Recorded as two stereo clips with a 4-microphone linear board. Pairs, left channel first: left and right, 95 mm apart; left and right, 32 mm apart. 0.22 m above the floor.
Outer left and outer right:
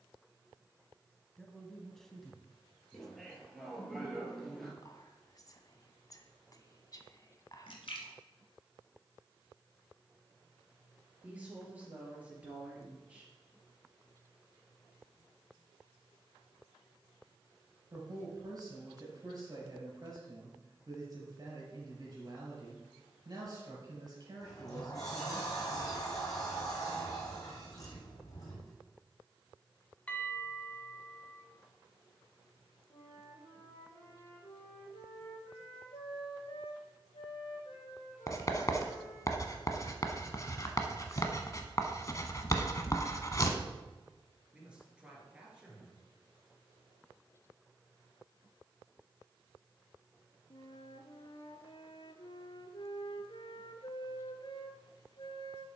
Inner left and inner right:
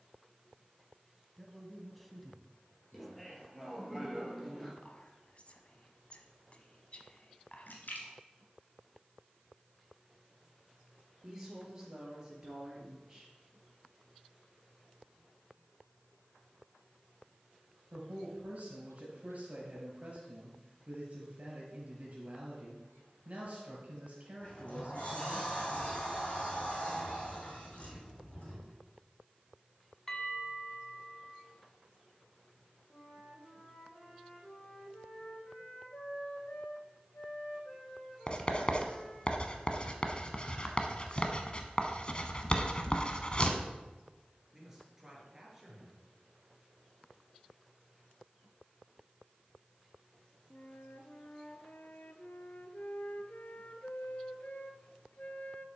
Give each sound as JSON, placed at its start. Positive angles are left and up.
{"t": 1.4, "sound": "a man speaking", "side_deg": 5, "distance_m": 1.3}
{"t": 2.9, "sound": "laughter", "side_deg": 5, "distance_m": 3.5}
{"t": 4.8, "sound": "whispering", "side_deg": 40, "distance_m": 1.2}
{"t": 7.7, "sound": "a splash", "side_deg": 65, "distance_m": 1.6}
{"t": 11.2, "sound": "a woman speaking", "side_deg": -15, "distance_m": 3.5}
{"t": 17.9, "sound": "a man speaking", "side_deg": -45, "distance_m": 4.5}
{"t": 24.4, "sound": "a sliding door", "side_deg": 40, "distance_m": 2.0}
{"t": 30.1, "sound": "a bell", "side_deg": 10, "distance_m": 1.8}
{"t": 32.9, "sound": "a flute", "side_deg": 70, "distance_m": 3.0}
{"t": 38.3, "sound": "writing", "side_deg": 35, "distance_m": 1.0}
{"t": 44.5, "sound": "a man speaking", "side_deg": -10, "distance_m": 3.5}
{"t": 50.5, "sound": "a flute", "side_deg": 60, "distance_m": 0.7}